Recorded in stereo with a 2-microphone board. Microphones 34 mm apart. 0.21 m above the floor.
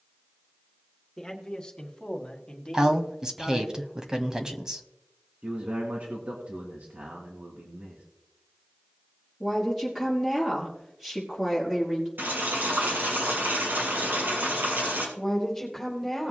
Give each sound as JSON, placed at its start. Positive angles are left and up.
{"t": 1.2, "sound": "a man speaking", "side_deg": 15, "distance_m": 2.5}
{"t": 2.7, "sound": "a man speaking", "side_deg": -20, "distance_m": 1.0}
{"t": 5.4, "sound": "a man speaking", "side_deg": -50, "distance_m": 2.5}
{"t": 9.4, "sound": "a woman speaking", "side_deg": -10, "distance_m": 4.5}
{"t": 12.2, "sound": "boiling", "side_deg": -75, "distance_m": 4.0}
{"t": 15.2, "sound": "a woman speaking", "side_deg": 5, "distance_m": 3.5}